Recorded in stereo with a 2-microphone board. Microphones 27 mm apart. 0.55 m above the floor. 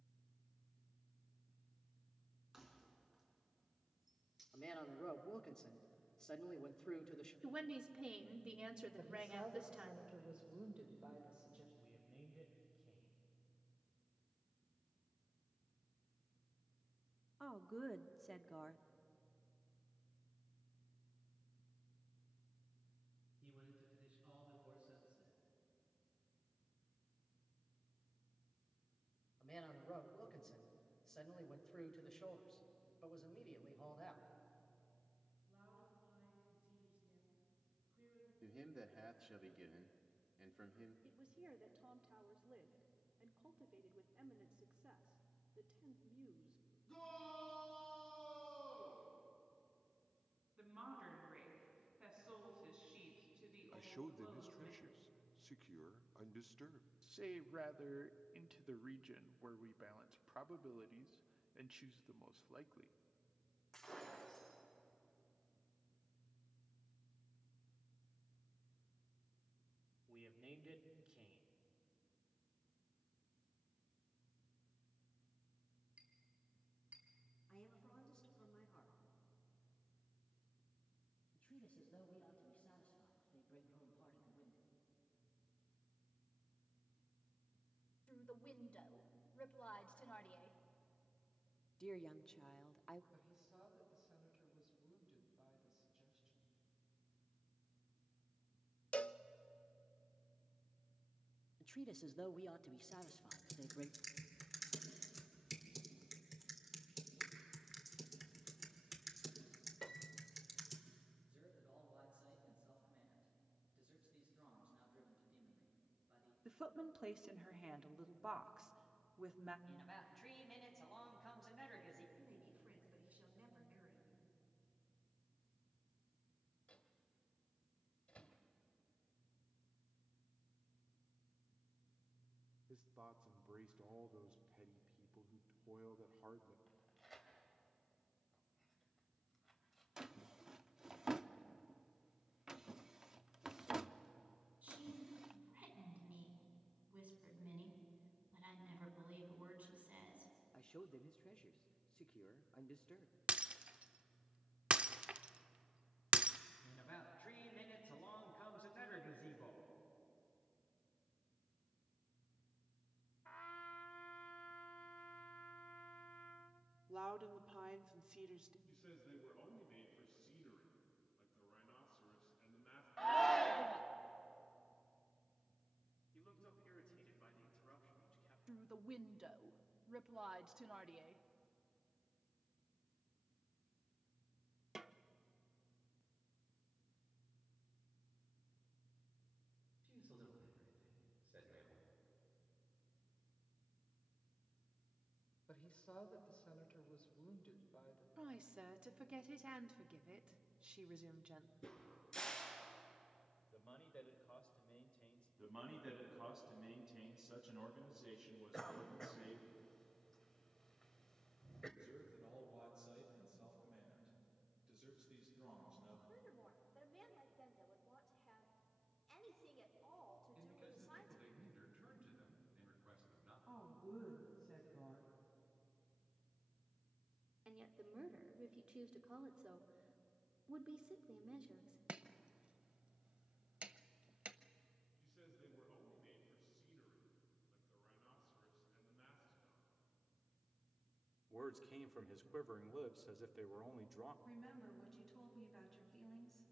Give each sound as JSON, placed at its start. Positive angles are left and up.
{"t": 2.5, "sound": "keys jangling", "side_deg": -15, "distance_m": 4.5}
{"t": 4.5, "sound": "a man speaking", "side_deg": 35, "distance_m": 1.2}
{"t": 7.4, "sound": "a woman speaking", "side_deg": -35, "distance_m": 1.4}
{"t": 9.0, "sound": "a woman speaking", "side_deg": -60, "distance_m": 2.5}
{"t": 11.8, "sound": "a man speaking", "side_deg": -20, "distance_m": 2.5}
{"t": 17.4, "sound": "a woman speaking", "side_deg": 5, "distance_m": 0.8}
{"t": 23.4, "sound": "a man speaking", "side_deg": -55, "distance_m": 5.0}
{"t": 29.4, "sound": "a man speaking", "side_deg": 20, "distance_m": 3.0}
{"t": 35.5, "sound": "a woman speaking", "side_deg": -85, "distance_m": 7.0}
{"t": 38.4, "sound": "a man speaking", "side_deg": -25, "distance_m": 1.0}
{"t": 41.0, "sound": "a woman speaking", "side_deg": -45, "distance_m": 1.2}
{"t": 46.9, "sound": "a shout", "side_deg": 20, "distance_m": 6.5}
{"t": 50.6, "sound": "a woman speaking", "side_deg": -40, "distance_m": 6.0}
{"t": 53.7, "sound": "a man speaking", "side_deg": 5, "distance_m": 0.7}
{"t": 57.0, "sound": "a man speaking", "side_deg": -20, "distance_m": 0.7}
{"t": 63.7, "sound": "breaking glass", "side_deg": 15, "distance_m": 9.5}
{"t": 70.1, "sound": "a man speaking", "side_deg": -50, "distance_m": 1.5}
{"t": 76.0, "sound": "a clink", "side_deg": -65, "distance_m": 3.5}
{"t": 77.5, "sound": "a woman speaking", "side_deg": 30, "distance_m": 5.5}
{"t": 81.3, "sound": "a man speaking", "side_deg": 60, "distance_m": 4.0}
{"t": 88.1, "sound": "a woman speaking", "side_deg": 60, "distance_m": 1.9}
{"t": 91.8, "sound": "a woman speaking", "side_deg": 25, "distance_m": 0.8}
{"t": 93.1, "sound": "a woman speaking", "side_deg": -20, "distance_m": 3.5}
{"t": 98.9, "sound": "a cowbell", "side_deg": 60, "distance_m": 0.5}
{"t": 101.6, "sound": "a man speaking", "side_deg": 25, "distance_m": 0.7}
{"t": 102.9, "sound": "typing on a keyboard", "side_deg": 0, "distance_m": 1.7}
{"t": 109.8, "sound": "a piano", "side_deg": 20, "distance_m": 0.6}
{"t": 111.3, "sound": "a man speaking", "side_deg": -60, "distance_m": 9.0}
{"t": 116.5, "sound": "a woman speaking", "side_deg": -25, "distance_m": 1.1}
{"t": 119.7, "sound": "a man speaking", "side_deg": 5, "distance_m": 4.5}
{"t": 122.2, "sound": "a woman speaking", "side_deg": -80, "distance_m": 5.5}
{"t": 126.7, "sound": "a microwave", "side_deg": 50, "distance_m": 1.8}
{"t": 132.7, "sound": "a man speaking", "side_deg": -40, "distance_m": 0.9}
{"t": 136.7, "sound": "tearing paper", "side_deg": 5, "distance_m": 2.5}
{"t": 140.0, "sound": "a drawer", "side_deg": -15, "distance_m": 0.5}
{"t": 144.6, "sound": "a woman speaking", "side_deg": -80, "distance_m": 4.5}
{"t": 150.5, "sound": "a man speaking", "side_deg": 40, "distance_m": 0.8}
{"t": 153.3, "sound": "breaking glass", "side_deg": -45, "distance_m": 0.6}
{"t": 156.6, "sound": "a man speaking", "side_deg": 80, "distance_m": 4.0}
{"t": 163.2, "sound": "a trumpet", "side_deg": 55, "distance_m": 0.7}
{"t": 166.9, "sound": "a woman speaking", "side_deg": -30, "distance_m": 1.0}
{"t": 168.7, "sound": "a man speaking", "side_deg": 15, "distance_m": 6.0}
{"t": 173.0, "sound": "a shout", "side_deg": 10, "distance_m": 1.2}
{"t": 176.1, "sound": "a man speaking", "side_deg": 35, "distance_m": 7.0}
{"t": 178.5, "sound": "a woman speaking", "side_deg": -20, "distance_m": 0.7}
{"t": 184.8, "sound": "a snare drum", "side_deg": -15, "distance_m": 0.5}
{"t": 189.8, "sound": "a man speaking", "side_deg": -80, "distance_m": 9.5}
{"t": 195.5, "sound": "a woman speaking", "side_deg": 55, "distance_m": 2.5}
{"t": 198.2, "sound": "a woman speaking", "side_deg": -35, "distance_m": 1.1}
{"t": 201.6, "sound": "a crack", "side_deg": 25, "distance_m": 5.5}
{"t": 203.5, "sound": "a man speaking", "side_deg": 45, "distance_m": 1.7}
{"t": 205.4, "sound": "a man speaking", "side_deg": -20, "distance_m": 5.0}
{"t": 208.5, "sound": "a cough", "side_deg": 20, "distance_m": 2.0}
{"t": 211.8, "sound": "a man speaking", "side_deg": -30, "distance_m": 9.5}
{"t": 216.1, "sound": "a woman speaking", "side_deg": 15, "distance_m": 1.9}
{"t": 220.3, "sound": "a man speaking", "side_deg": -50, "distance_m": 6.5}
{"t": 223.5, "sound": "a woman speaking", "side_deg": -5, "distance_m": 3.0}
{"t": 227.4, "sound": "a woman speaking", "side_deg": -35, "distance_m": 1.3}
{"t": 231.9, "sound": "chopping", "side_deg": -60, "distance_m": 0.7}
{"t": 235.0, "sound": "a man speaking", "side_deg": -5, "distance_m": 8.0}
{"t": 241.3, "sound": "a man speaking", "side_deg": 0, "distance_m": 1.2}
{"t": 244.2, "sound": "a woman speaking", "side_deg": 10, "distance_m": 4.5}